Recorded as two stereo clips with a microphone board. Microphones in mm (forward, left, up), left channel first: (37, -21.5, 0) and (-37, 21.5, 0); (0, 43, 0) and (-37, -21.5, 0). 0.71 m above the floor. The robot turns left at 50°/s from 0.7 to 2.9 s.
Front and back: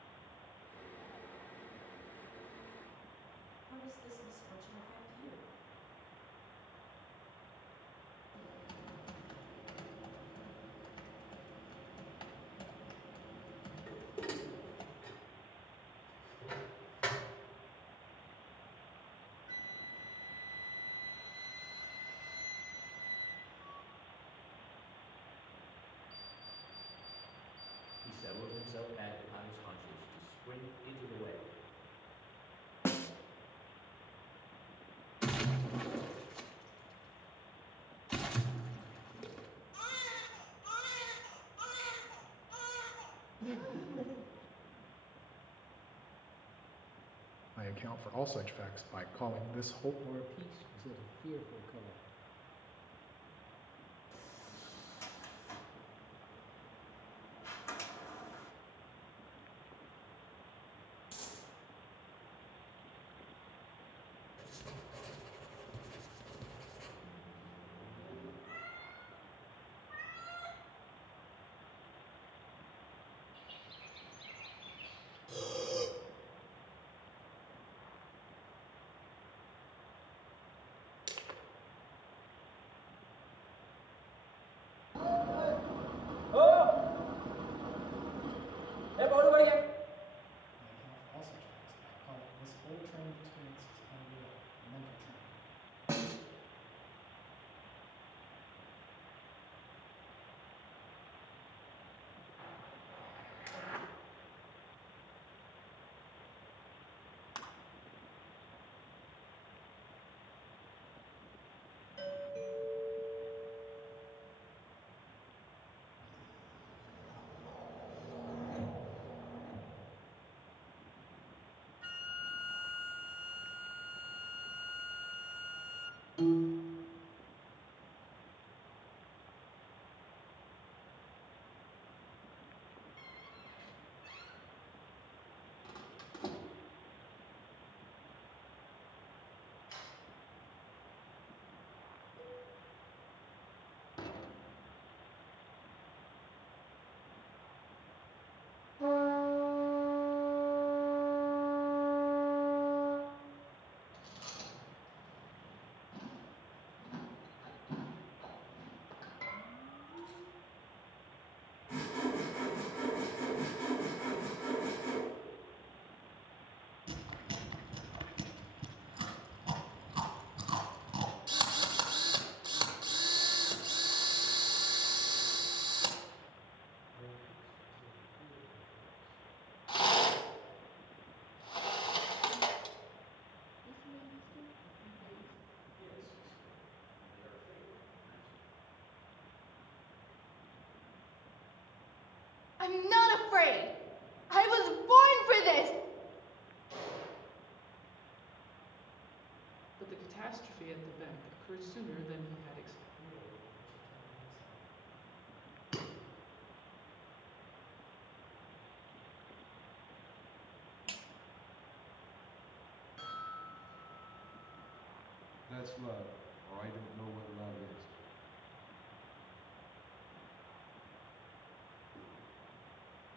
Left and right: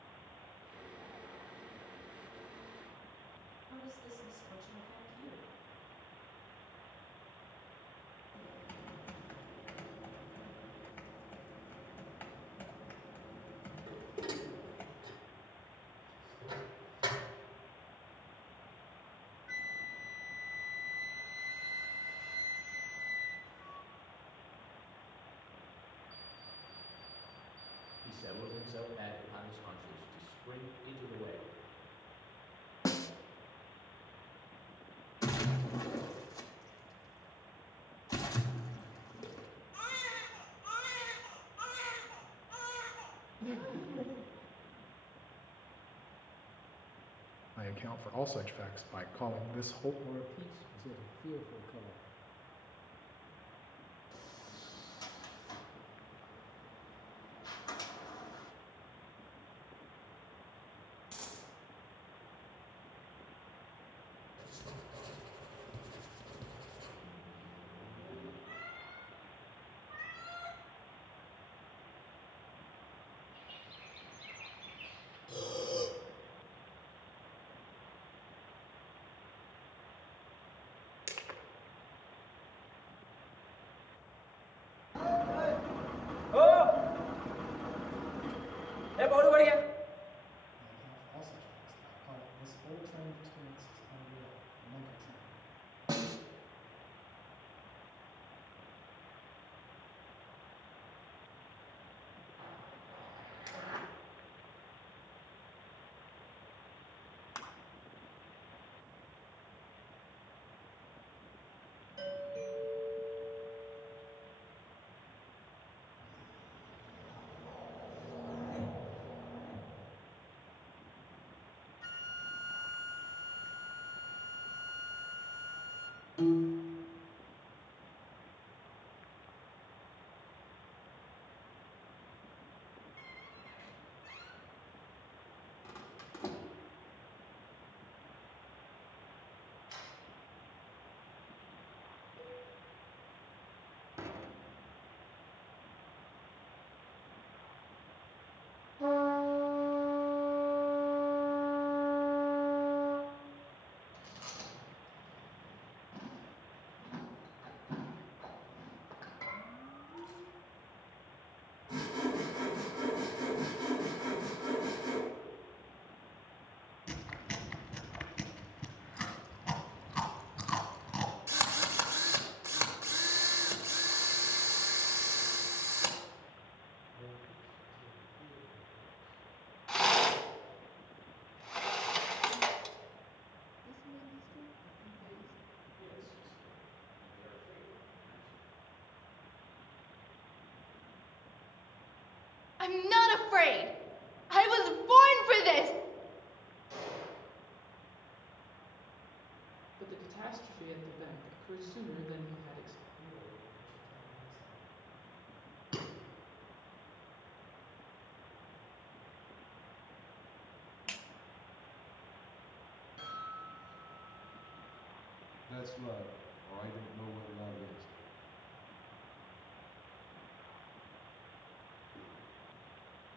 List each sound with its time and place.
3.7 s a woman speaking: 85° right, 5.5 m
8.3 s typing on a keyboard: 5° right, 1.1 m
13.9 s dishes clattering: 105° right, 1.6 m
19.5 s a flute: 150° left, 1.0 m
26.1 s an alarm clock: 15° right, 2.5 m
28.0 s a man speaking: 90° right, 2.5 m
32.9 s a snare drum: 30° left, 0.5 m
35.2 s a splash: 50° left, 1.2 m
39.7 s a baby crying: 5° right, 1.5 m
43.4 s laughter: 145° right, 0.7 m
47.6 s a man speaking: 20° left, 0.7 m
50.0 s a man speaking: 75° left, 0.7 m
54.1 s a sliding door: 30° left, 0.8 m
61.1 s a dropped coin: 20° right, 2.0 m
64.4 s writing: 115° right, 1.6 m
67.0 s a microwave: 75° right, 5 m
68.4 s a cat meowing: 95° right, 3 m
73.3 s a bird: 45° right, 1.8 m
75.3 s breathing: 55° left, 1.0 m
81.1 s crushing: 175° right, 0.9 m
85.0 s a shout: 150° left, 1.0 m
90.6 s a man speaking: 105° right, 4 m
95.9 s a snare drum: 150° right, 1.1 m
102.4 s a zipper: 105° right, 2 m
107.3 s crushing: 10° left, 1.4 m
112.0 s a doorbell: 85° right, 4.5 m
116.0 s a whoosh: 15° left, 2.0 m
121.8 s a flute: 75° left, 1.1 m
126.2 s a piano: 15° left, 1.6 m
133.0 s a squeak: 10° left, 1.4 m
139.7 s a camera shutter: 80° right, 4.5 m
142.2 s a cowbell: 15° left, 3 m
144.0 s dishes clattering: 70° right, 0.7 m
148.8 s a trumpet: 80° right, 4.5 m
153.9 s chewing: 55° right, 3 m
159.2 s a bell: 10° left, 2.5 m
161.7 s sawing: 95° right, 4.5 m
166.9 s chewing: 140° left, 1.7 m
171.3 s a drill: 175° right, 1.2 m
176.9 s a man speaking: 55° right, 4.5 m
179.7 s a rattle: 20° right, 1.0 m
183.6 s a woman speaking: 90° right, 1.1 m
185.8 s a man speaking: 80° right, 5.5 m
192.6 s a shout: 25° right, 1.0 m
196.7 s a gunshot: 70° right, 4.5 m
199.8 s a woman speaking: 115° right, 2 m
202.9 s a man speaking: 45° right, 4.5 m
205.7 s breaking glass: 115° right, 3 m
210.9 s a clap: 140° left, 0.9 m
213.0 s a chime: 110° right, 5 m
215.5 s a man speaking: 70° left, 1.2 m
221.9 s a zipper: 100° right, 4 m